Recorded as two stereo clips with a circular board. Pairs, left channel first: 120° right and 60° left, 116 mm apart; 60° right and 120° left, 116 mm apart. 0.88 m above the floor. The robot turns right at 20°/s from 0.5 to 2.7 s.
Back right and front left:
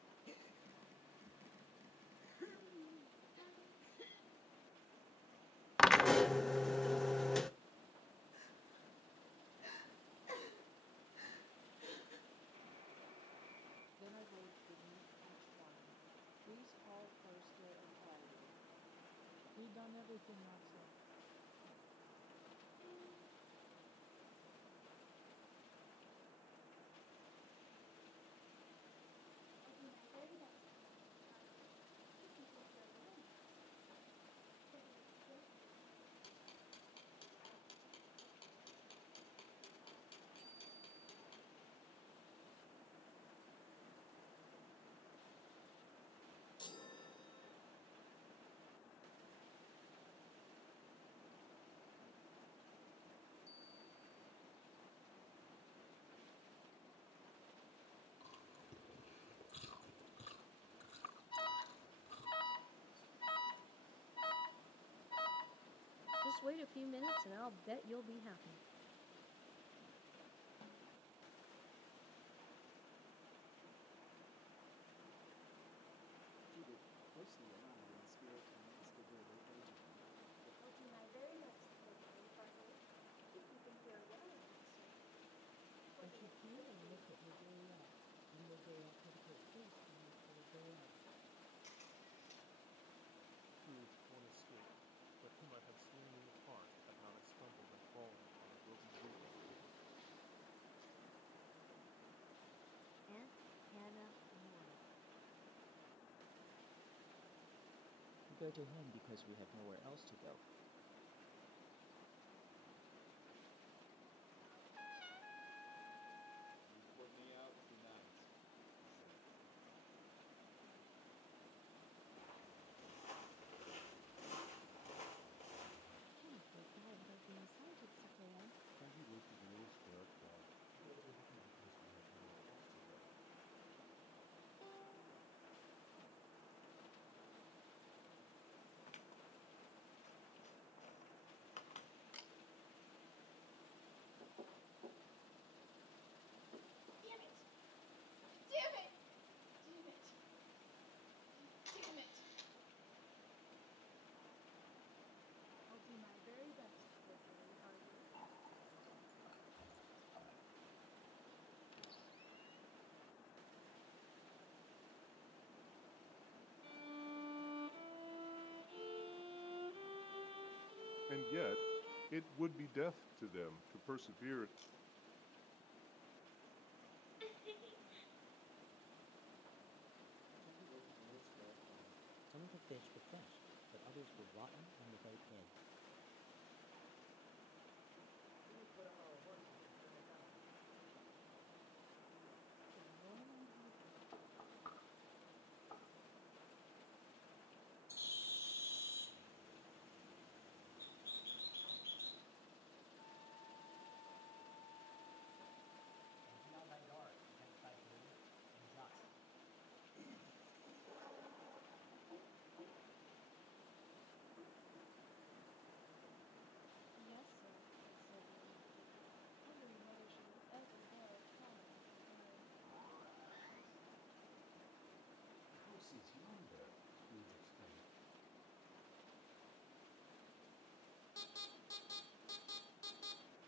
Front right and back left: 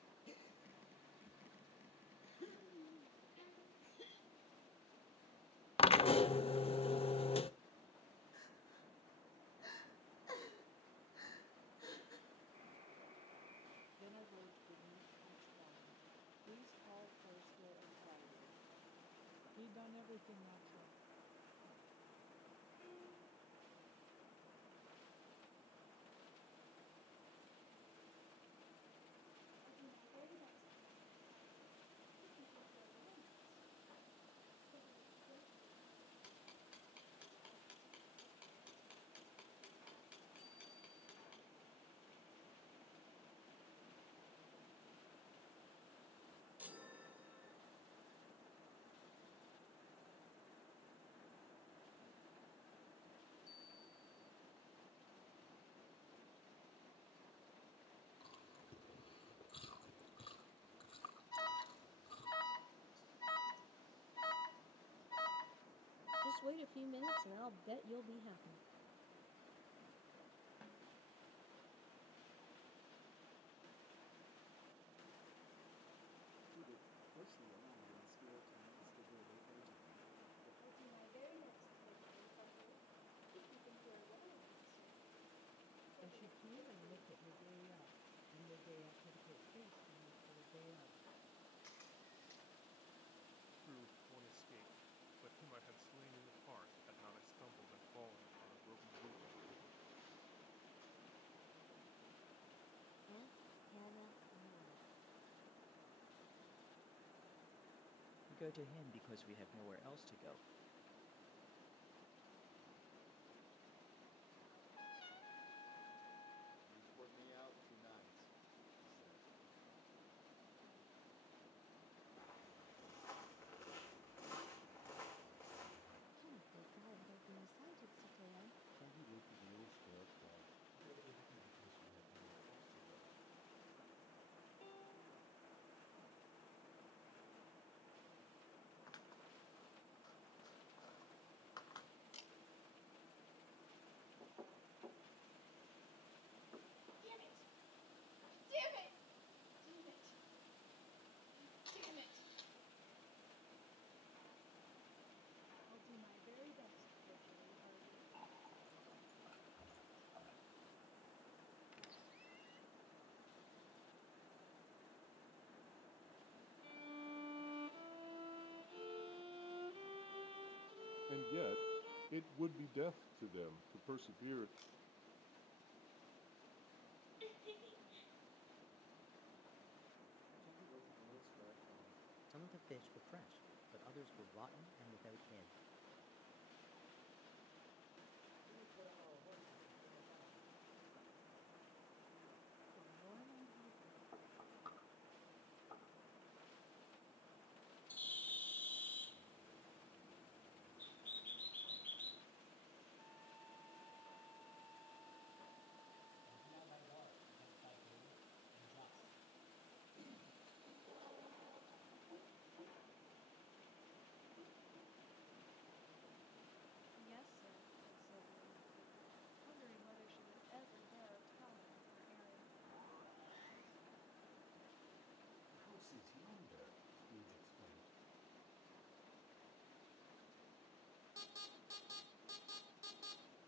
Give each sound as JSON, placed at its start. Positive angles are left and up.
{"t": 0.3, "sound": "a gasp", "azimuth_deg": -90, "distance_m": 1.6}
{"t": 3.4, "sound": "a violin", "azimuth_deg": -65, "distance_m": 3.0}
{"t": 5.8, "sound": "a drill", "azimuth_deg": -35, "distance_m": 0.5}
{"t": 8.3, "sound": "crying", "azimuth_deg": -115, "distance_m": 4.0}
{"t": 12.5, "sound": "a buzzer", "azimuth_deg": 100, "distance_m": 5.0}
{"t": 14.0, "sound": "a woman speaking", "azimuth_deg": 110, "distance_m": 1.9}
{"t": 19.6, "sound": "a woman speaking", "azimuth_deg": 100, "distance_m": 0.7}
{"t": 22.8, "sound": "a piano", "azimuth_deg": -140, "distance_m": 2.5}
{"t": 29.6, "sound": "a woman speaking", "azimuth_deg": 140, "distance_m": 7.5}
{"t": 36.2, "sound": "ticking", "azimuth_deg": -160, "distance_m": 5.5}
{"t": 40.4, "sound": "a bicycle bell", "azimuth_deg": -165, "distance_m": 9.5}
{"t": 46.6, "sound": "a chime", "azimuth_deg": -165, "distance_m": 0.5}
{"t": 53.5, "sound": "a bell", "azimuth_deg": -5, "distance_m": 0.9}
{"t": 58.2, "sound": "chewing", "azimuth_deg": -100, "distance_m": 6.0}
{"t": 61.3, "sound": "an alarm", "azimuth_deg": -100, "distance_m": 0.6}
{"t": 66.2, "sound": "a woman speaking", "azimuth_deg": 145, "distance_m": 1.0}
{"t": 70.6, "sound": "a snare drum", "azimuth_deg": -160, "distance_m": 4.5}
{"t": 76.5, "sound": "a man speaking", "azimuth_deg": 150, "distance_m": 1.8}
{"t": 80.6, "sound": "a woman speaking", "azimuth_deg": -55, "distance_m": 4.0}
{"t": 86.0, "sound": "a woman speaking", "azimuth_deg": 40, "distance_m": 1.3}
{"t": 91.6, "sound": "a camera shutter", "azimuth_deg": -135, "distance_m": 9.0}
{"t": 93.7, "sound": "a man speaking", "azimuth_deg": 40, "distance_m": 0.7}
{"t": 98.8, "sound": "a splash", "azimuth_deg": -170, "distance_m": 8.5}
{"t": 103.1, "sound": "a woman speaking", "azimuth_deg": -45, "distance_m": 0.7}
{"t": 108.3, "sound": "a man speaking", "azimuth_deg": 25, "distance_m": 0.5}
{"t": 114.5, "sound": "a trumpet", "azimuth_deg": -20, "distance_m": 2.5}
{"t": 116.7, "sound": "a man speaking", "azimuth_deg": -110, "distance_m": 2.0}
{"t": 122.2, "sound": "footsteps", "azimuth_deg": -130, "distance_m": 8.5}
{"t": 126.1, "sound": "a woman speaking", "azimuth_deg": 75, "distance_m": 0.6}
{"t": 128.8, "sound": "a man speaking", "azimuth_deg": -75, "distance_m": 0.9}
{"t": 130.7, "sound": "a man speaking", "azimuth_deg": 180, "distance_m": 6.0}
{"t": 134.6, "sound": "a piano", "azimuth_deg": -65, "distance_m": 1.4}
{"t": 138.9, "sound": "scissors", "azimuth_deg": -115, "distance_m": 0.5}
{"t": 142.1, "sound": "a camera shutter", "azimuth_deg": -45, "distance_m": 2.5}
{"t": 144.2, "sound": "knocking", "azimuth_deg": 60, "distance_m": 0.8}
{"t": 147.0, "sound": "a shout", "azimuth_deg": 115, "distance_m": 5.5}
{"t": 151.7, "sound": "a camera shutter", "azimuth_deg": -105, "distance_m": 4.0}
{"t": 155.7, "sound": "a woman speaking", "azimuth_deg": 130, "distance_m": 2.5}
{"t": 158.1, "sound": "a running tap", "azimuth_deg": -170, "distance_m": 3.5}
{"t": 161.7, "sound": "a squeak", "azimuth_deg": -160, "distance_m": 0.6}
{"t": 166.6, "sound": "a violin", "azimuth_deg": 90, "distance_m": 0.6}
{"t": 171.1, "sound": "a man speaking", "azimuth_deg": 150, "distance_m": 0.7}
{"t": 174.6, "sound": "a camera shutter", "azimuth_deg": -145, "distance_m": 5.5}
{"t": 177.2, "sound": "a giggle", "azimuth_deg": 145, "distance_m": 4.0}
{"t": 180.4, "sound": "a man speaking", "azimuth_deg": 85, "distance_m": 2.0}
{"t": 182.3, "sound": "a man speaking", "azimuth_deg": 35, "distance_m": 0.6}
{"t": 188.5, "sound": "a man speaking", "azimuth_deg": 140, "distance_m": 4.0}
{"t": 192.8, "sound": "a woman speaking", "azimuth_deg": 40, "distance_m": 1.4}
{"t": 194.1, "sound": "knocking", "azimuth_deg": 170, "distance_m": 5.0}
{"t": 197.9, "sound": "a bird", "azimuth_deg": 5, "distance_m": 0.8}
{"t": 203.0, "sound": "a flute", "azimuth_deg": -160, "distance_m": 3.0}
{"t": 206.3, "sound": "a man speaking", "azimuth_deg": -45, "distance_m": 4.0}
{"t": 209.9, "sound": "a toilet flushing", "azimuth_deg": 120, "distance_m": 0.5}
{"t": 211.9, "sound": "knocking", "azimuth_deg": 145, "distance_m": 6.0}
{"t": 217.0, "sound": "a woman speaking", "azimuth_deg": -155, "distance_m": 2.0}
{"t": 222.6, "sound": "a zipper", "azimuth_deg": 115, "distance_m": 5.5}
{"t": 225.5, "sound": "a man speaking", "azimuth_deg": -175, "distance_m": 2.5}
{"t": 231.2, "sound": "an alarm", "azimuth_deg": 180, "distance_m": 3.5}